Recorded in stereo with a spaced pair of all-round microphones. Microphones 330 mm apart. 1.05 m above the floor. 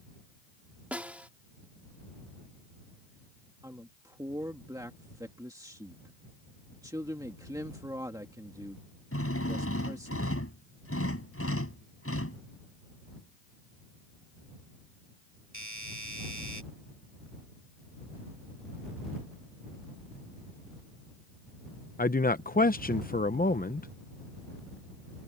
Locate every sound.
0.9 s a snare drum: 5° right (ahead or behind)
3.6 s a woman speaking: 10° right (ahead or behind)
9.1 s a drill: 40° left (ahead or behind)
15.5 s a doorbell: 55° right (ahead or behind)
22.0 s a man speaking: 25° left (ahead or behind)